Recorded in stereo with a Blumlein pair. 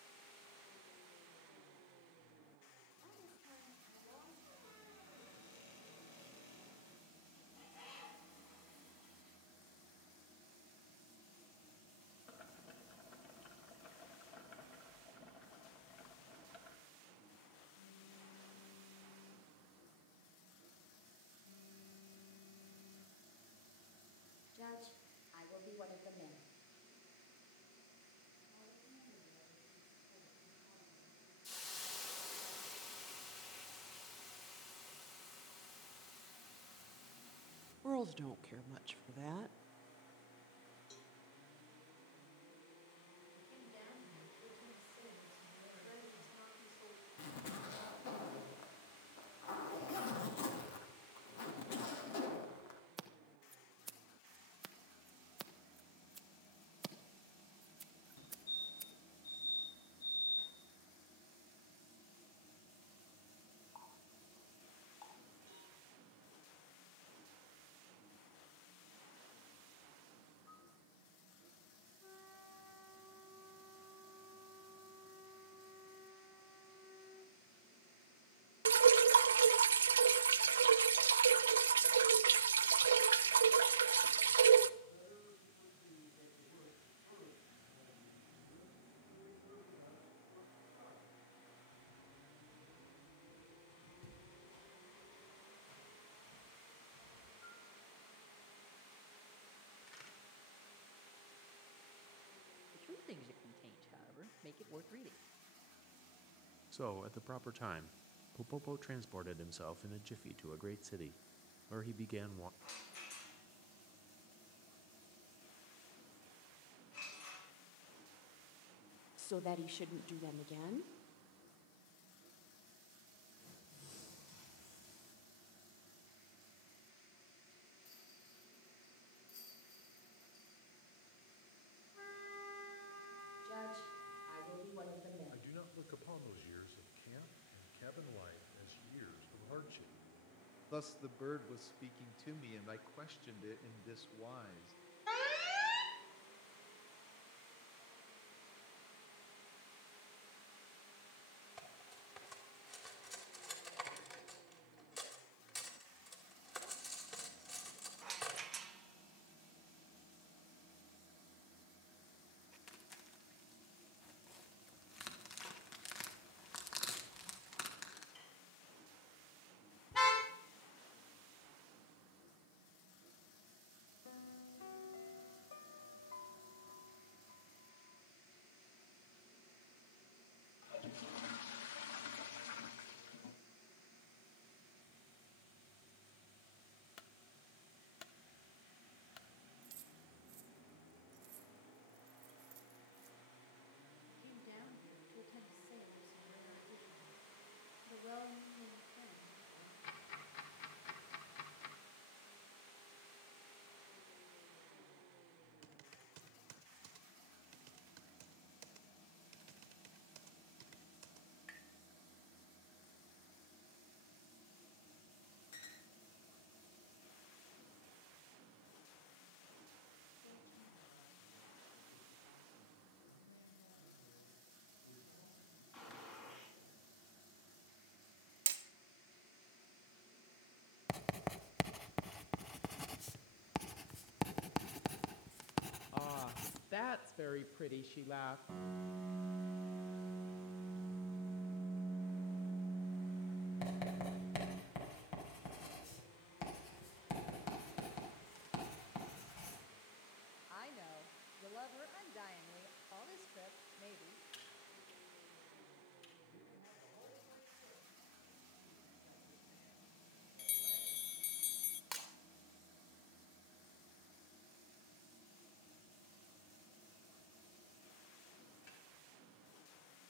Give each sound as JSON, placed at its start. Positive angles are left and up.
{"t": 3.0, "sound": "a woman speaking", "azimuth_deg": 40, "distance_m": 5.0}
{"t": 4.4, "sound": "a squeak", "azimuth_deg": 60, "distance_m": 6.5}
{"t": 7.3, "sound": "a bird", "azimuth_deg": 35, "distance_m": 8.5}
{"t": 12.3, "sound": "boiling", "azimuth_deg": 30, "distance_m": 2.5}
{"t": 17.8, "sound": "a phone buzzing", "azimuth_deg": 60, "distance_m": 1.8}
{"t": 24.5, "sound": "a woman speaking", "azimuth_deg": 45, "distance_m": 3.5}
{"t": 28.5, "sound": "a woman speaking", "azimuth_deg": 60, "distance_m": 7.0}
{"t": 31.4, "sound": "a hiss", "azimuth_deg": 20, "distance_m": 2.5}
{"t": 37.8, "sound": "a woman speaking", "azimuth_deg": -15, "distance_m": 0.7}
{"t": 40.9, "sound": "a cowbell", "azimuth_deg": 15, "distance_m": 1.9}
{"t": 43.3, "sound": "a woman speaking", "azimuth_deg": 50, "distance_m": 7.5}
{"t": 45.8, "sound": "a woman speaking", "azimuth_deg": 55, "distance_m": 3.5}
{"t": 47.2, "sound": "a zipper", "azimuth_deg": 50, "distance_m": 3.0}
{"t": 53.0, "sound": "scissors", "azimuth_deg": -10, "distance_m": 1.2}
{"t": 58.2, "sound": "a fire alarm", "azimuth_deg": 55, "distance_m": 4.0}
{"t": 63.8, "sound": "a running tap", "azimuth_deg": 30, "distance_m": 2.5}
{"t": 65.5, "sound": "a cowbell", "azimuth_deg": 65, "distance_m": 4.5}
{"t": 70.5, "sound": "a piano", "azimuth_deg": 40, "distance_m": 3.0}
{"t": 72.0, "sound": "a flute", "azimuth_deg": 35, "distance_m": 5.0}
{"t": 78.7, "sound": "dripping", "azimuth_deg": -70, "distance_m": 0.5}
{"t": 84.8, "sound": "a man speaking", "azimuth_deg": 70, "distance_m": 7.5}
{"t": 91.7, "sound": "writing", "azimuth_deg": 60, "distance_m": 6.0}
{"t": 97.4, "sound": "a piano", "azimuth_deg": 55, "distance_m": 7.5}
{"t": 99.8, "sound": "a crack", "azimuth_deg": 20, "distance_m": 6.5}
{"t": 102.7, "sound": "a man speaking", "azimuth_deg": 0, "distance_m": 1.4}
{"t": 106.7, "sound": "a man speaking", "azimuth_deg": -10, "distance_m": 0.5}
{"t": 112.6, "sound": "a rattle", "azimuth_deg": 45, "distance_m": 8.5}
{"t": 119.2, "sound": "a woman speaking", "azimuth_deg": 45, "distance_m": 0.9}
{"t": 123.4, "sound": "tearing paper", "azimuth_deg": 45, "distance_m": 9.5}
{"t": 127.8, "sound": "a rattle", "azimuth_deg": 45, "distance_m": 5.5}
{"t": 131.9, "sound": "a flute", "azimuth_deg": 30, "distance_m": 5.0}
{"t": 133.4, "sound": "a woman speaking", "azimuth_deg": 35, "distance_m": 8.0}
{"t": 135.3, "sound": "a man speaking", "azimuth_deg": 65, "distance_m": 1.0}
{"t": 140.7, "sound": "a man speaking", "azimuth_deg": 20, "distance_m": 1.4}
{"t": 145.1, "sound": "an alarm", "azimuth_deg": 20, "distance_m": 3.5}
{"t": 151.6, "sound": "cutlery clinking", "azimuth_deg": 10, "distance_m": 3.5}
{"t": 158.0, "sound": "a rattle", "azimuth_deg": -15, "distance_m": 0.9}
{"t": 162.7, "sound": "tearing paper", "azimuth_deg": 25, "distance_m": 2.5}
{"t": 168.2, "sound": "dishes clattering", "azimuth_deg": 10, "distance_m": 6.0}
{"t": 169.9, "sound": "a car horn", "azimuth_deg": 20, "distance_m": 7.0}
{"t": 174.1, "sound": "a piano", "azimuth_deg": 65, "distance_m": 0.8}
{"t": 180.6, "sound": "a toilet flushing", "azimuth_deg": 60, "distance_m": 0.7}
{"t": 187.0, "sound": "a clunk", "azimuth_deg": 30, "distance_m": 0.8}
{"t": 189.6, "sound": "keys jangling", "azimuth_deg": -40, "distance_m": 1.6}
{"t": 194.1, "sound": "a woman speaking", "azimuth_deg": 65, "distance_m": 3.0}
{"t": 199.8, "sound": "ticking", "azimuth_deg": 50, "distance_m": 1.8}
{"t": 205.6, "sound": "typing on a keyboard", "azimuth_deg": -45, "distance_m": 1.5}
{"t": 211.5, "sound": "tapping", "azimuth_deg": 5, "distance_m": 2.5}
{"t": 215.5, "sound": "a clink", "azimuth_deg": 60, "distance_m": 3.0}
{"t": 220.2, "sound": "a woman speaking", "azimuth_deg": 70, "distance_m": 2.5}
{"t": 225.7, "sound": "a gunshot", "azimuth_deg": 25, "distance_m": 5.0}
{"t": 228.5, "sound": "hammering", "azimuth_deg": -60, "distance_m": 1.3}
{"t": 230.9, "sound": "writing", "azimuth_deg": 10, "distance_m": 1.0}
{"t": 235.9, "sound": "a woman speaking", "azimuth_deg": 45, "distance_m": 0.7}
{"t": 238.5, "sound": "a piano", "azimuth_deg": -15, "distance_m": 2.5}
{"t": 243.6, "sound": "writing", "azimuth_deg": 40, "distance_m": 5.0}
{"t": 250.5, "sound": "a woman speaking", "azimuth_deg": 25, "distance_m": 1.5}
{"t": 254.3, "sound": "typing on a keyboard", "azimuth_deg": 35, "distance_m": 5.0}
{"t": 256.3, "sound": "a man speaking", "azimuth_deg": 65, "distance_m": 8.5}
{"t": 260.4, "sound": "a bell", "azimuth_deg": 35, "distance_m": 0.6}
{"t": 261.9, "sound": "breaking glass", "azimuth_deg": 5, "distance_m": 3.5}
{"t": 268.7, "sound": "a snare drum", "azimuth_deg": 50, "distance_m": 4.5}